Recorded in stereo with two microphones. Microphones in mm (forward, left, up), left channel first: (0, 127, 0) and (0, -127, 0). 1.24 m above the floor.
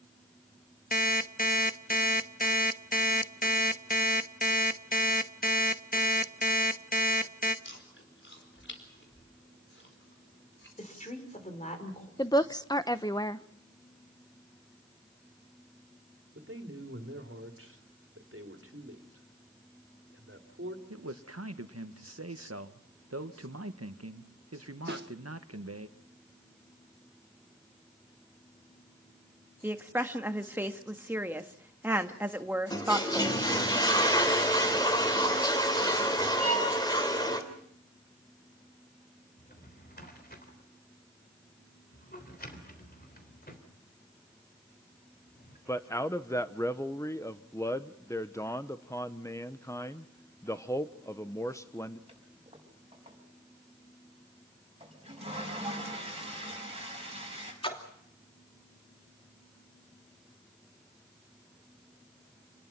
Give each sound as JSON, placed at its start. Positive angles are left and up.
{"t": 0.9, "sound": "an alarm clock", "side_deg": 35, "distance_m": 0.9}
{"t": 7.7, "sound": "chewing", "side_deg": 50, "distance_m": 4.5}
{"t": 10.8, "sound": "a woman speaking", "side_deg": 30, "distance_m": 4.5}
{"t": 12.2, "sound": "a woman speaking", "side_deg": 15, "distance_m": 0.8}
{"t": 16.4, "sound": "a man speaking", "side_deg": -55, "distance_m": 3.0}
{"t": 20.9, "sound": "a man speaking", "side_deg": -70, "distance_m": 1.3}
{"t": 24.9, "sound": "a snare drum", "side_deg": -45, "distance_m": 1.3}
{"t": 29.6, "sound": "a woman speaking", "side_deg": -10, "distance_m": 1.5}
{"t": 32.7, "sound": "a toilet flushing", "side_deg": 15, "distance_m": 3.0}
{"t": 36.4, "sound": "a violin", "side_deg": 75, "distance_m": 7.5}
{"t": 39.4, "sound": "a drawer", "side_deg": 40, "distance_m": 3.5}
{"t": 45.7, "sound": "a man speaking", "side_deg": 10, "distance_m": 0.9}
{"t": 52.1, "sound": "a toilet flushing", "side_deg": -25, "distance_m": 6.0}
{"t": 57.6, "sound": "a splash", "side_deg": 20, "distance_m": 2.5}